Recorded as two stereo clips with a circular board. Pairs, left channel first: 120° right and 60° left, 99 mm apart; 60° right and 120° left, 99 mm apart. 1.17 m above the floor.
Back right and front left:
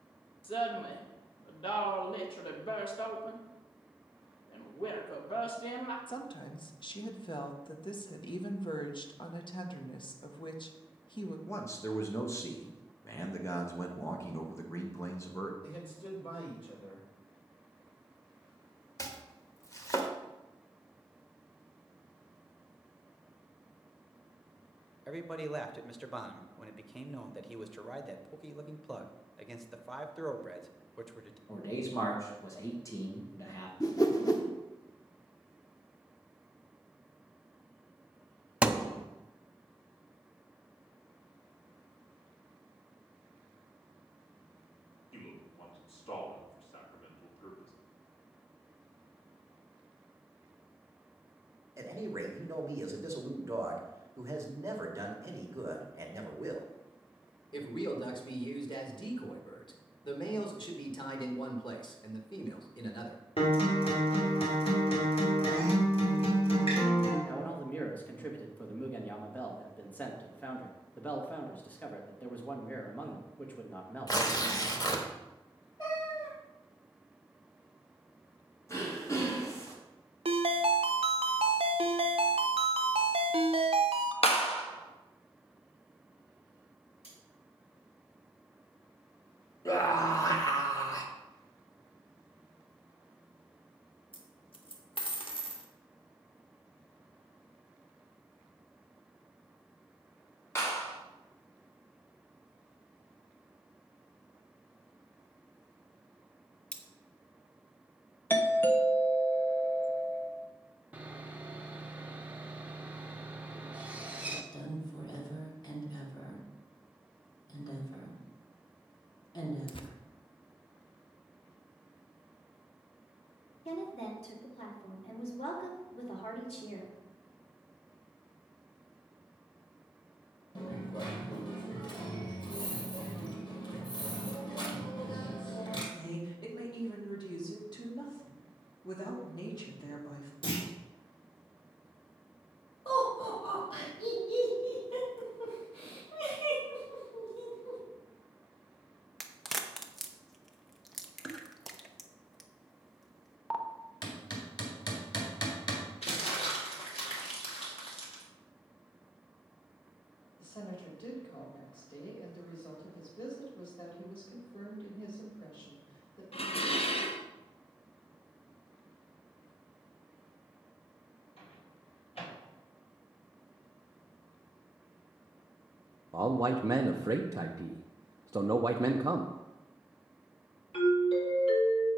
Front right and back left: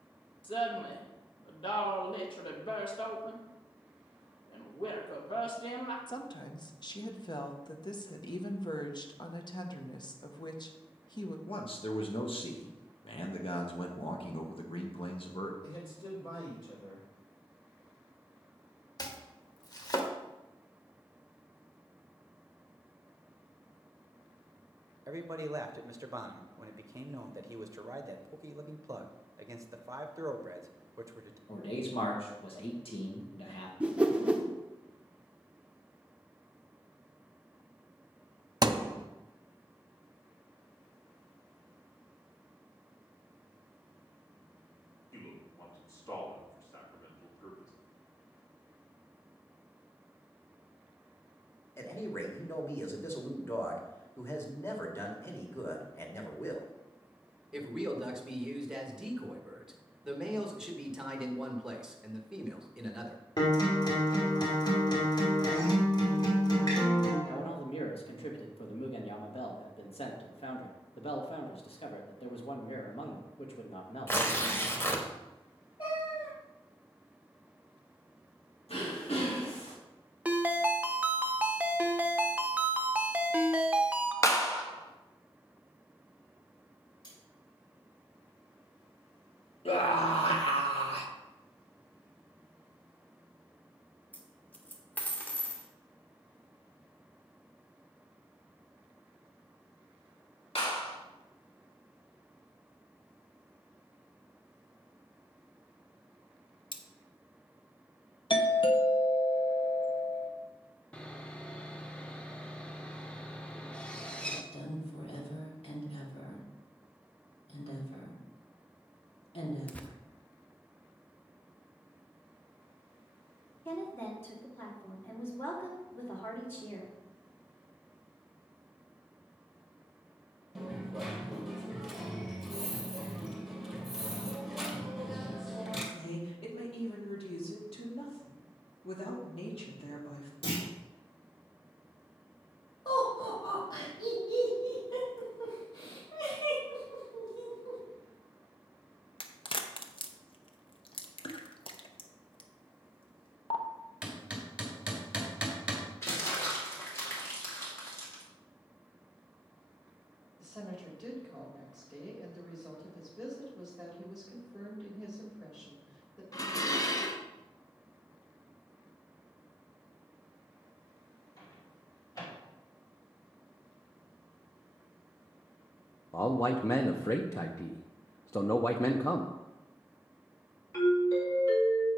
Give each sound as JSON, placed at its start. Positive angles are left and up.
{"t": 0.4, "sound": "a woman speaking", "azimuth_deg": -90, "distance_m": 1.9}
{"t": 6.1, "sound": "a woman speaking", "azimuth_deg": -95, "distance_m": 1.0}
{"t": 11.5, "sound": "a man speaking", "azimuth_deg": -65, "distance_m": 1.0}
{"t": 15.6, "sound": "a man speaking", "azimuth_deg": -95, "distance_m": 4.0}
{"t": 19.0, "sound": "chopping", "azimuth_deg": -80, "distance_m": 1.0}
{"t": 25.1, "sound": "a man speaking", "azimuth_deg": 155, "distance_m": 0.8}
{"t": 31.5, "sound": "a man speaking", "azimuth_deg": -65, "distance_m": 1.3}
{"t": 33.8, "sound": "a whoosh", "azimuth_deg": -165, "distance_m": 0.8}
{"t": 38.6, "sound": "a thud", "azimuth_deg": 130, "distance_m": 0.6}
{"t": 45.1, "sound": "a man speaking", "azimuth_deg": -115, "distance_m": 3.0}
{"t": 51.8, "sound": "a man speaking", "azimuth_deg": 0, "distance_m": 1.5}
{"t": 57.5, "sound": "a man speaking", "azimuth_deg": -155, "distance_m": 1.5}
{"t": 63.4, "sound": "a guitar", "azimuth_deg": -105, "distance_m": 2.0}
{"t": 67.2, "sound": "a man speaking", "azimuth_deg": -45, "distance_m": 1.6}
{"t": 74.1, "sound": "tearing paper", "azimuth_deg": -110, "distance_m": 1.1}
{"t": 75.8, "sound": "a cat meowing", "azimuth_deg": -80, "distance_m": 4.5}
{"t": 78.7, "sound": "throat clearing", "azimuth_deg": -60, "distance_m": 2.0}
{"t": 80.2, "sound": "a ringtone", "azimuth_deg": 45, "distance_m": 0.7}
{"t": 84.2, "sound": "a clap", "azimuth_deg": -120, "distance_m": 1.0}
{"t": 87.0, "sound": "cutlery clinking", "azimuth_deg": -100, "distance_m": 4.5}
{"t": 89.7, "sound": "a scream", "azimuth_deg": -65, "distance_m": 1.8}
{"t": 94.1, "sound": "a dropped coin", "azimuth_deg": -130, "distance_m": 1.3}
{"t": 100.5, "sound": "a clap", "azimuth_deg": -55, "distance_m": 2.5}
{"t": 106.7, "sound": "cutlery clinking", "azimuth_deg": -45, "distance_m": 0.8}
{"t": 108.3, "sound": "a doorbell", "azimuth_deg": -55, "distance_m": 1.1}
{"t": 110.9, "sound": "sawing", "azimuth_deg": 5, "distance_m": 0.8}
{"t": 114.5, "sound": "a woman speaking", "azimuth_deg": -75, "distance_m": 2.5}
{"t": 119.7, "sound": "tearing paper", "azimuth_deg": -135, "distance_m": 0.6}
{"t": 123.7, "sound": "a woman speaking", "azimuth_deg": -125, "distance_m": 2.5}
{"t": 130.6, "sound": "a dropped coin", "azimuth_deg": -155, "distance_m": 2.0}
{"t": 135.9, "sound": "a woman speaking", "azimuth_deg": -80, "distance_m": 2.5}
{"t": 140.4, "sound": "a clunk", "azimuth_deg": -90, "distance_m": 3.0}
{"t": 142.8, "sound": "laughter", "azimuth_deg": -105, "distance_m": 3.0}
{"t": 149.2, "sound": "a crack", "azimuth_deg": -30, "distance_m": 0.8}
{"t": 154.0, "sound": "hammering", "azimuth_deg": -160, "distance_m": 1.6}
{"t": 156.0, "sound": "crumpling", "azimuth_deg": -125, "distance_m": 2.5}
{"t": 160.4, "sound": "a woman speaking", "azimuth_deg": -155, "distance_m": 2.5}
{"t": 166.3, "sound": "dishes clattering", "azimuth_deg": -115, "distance_m": 0.6}
{"t": 171.4, "sound": "a microwave", "azimuth_deg": -115, "distance_m": 3.0}
{"t": 176.1, "sound": "a man speaking", "azimuth_deg": 0, "distance_m": 0.5}
{"t": 180.7, "sound": "a doorbell", "azimuth_deg": -115, "distance_m": 3.0}